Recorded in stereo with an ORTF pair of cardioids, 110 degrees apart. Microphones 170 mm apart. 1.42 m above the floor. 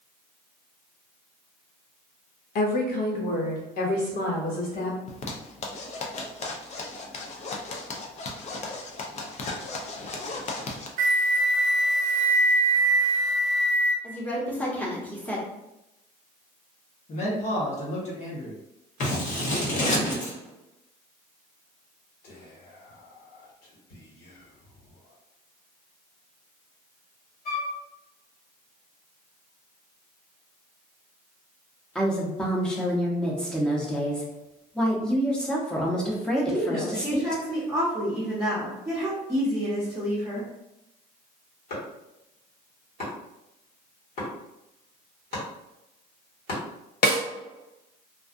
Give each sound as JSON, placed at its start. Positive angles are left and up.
{"t": 2.5, "sound": "a woman speaking", "azimuth_deg": 65, "distance_m": 0.6}
{"t": 5.1, "sound": "a zipper", "azimuth_deg": 45, "distance_m": 0.5}
{"t": 11.0, "sound": "a flute", "azimuth_deg": -55, "distance_m": 0.5}
{"t": 14.0, "sound": "a woman speaking", "azimuth_deg": 10, "distance_m": 1.0}
{"t": 17.1, "sound": "a man speaking", "azimuth_deg": 45, "distance_m": 0.8}
{"t": 19.0, "sound": "scissors", "azimuth_deg": 50, "distance_m": 0.9}
{"t": 22.2, "sound": "whispering", "azimuth_deg": 65, "distance_m": 1.5}
{"t": 27.4, "sound": "a flute", "azimuth_deg": 65, "distance_m": 1.3}
{"t": 31.9, "sound": "a woman speaking", "azimuth_deg": 5, "distance_m": 0.8}
{"t": 36.4, "sound": "a woman speaking", "azimuth_deg": -15, "distance_m": 0.8}
{"t": 41.7, "sound": "chopping", "azimuth_deg": 65, "distance_m": 1.4}
{"t": 47.0, "sound": "a snare drum", "azimuth_deg": 65, "distance_m": 0.6}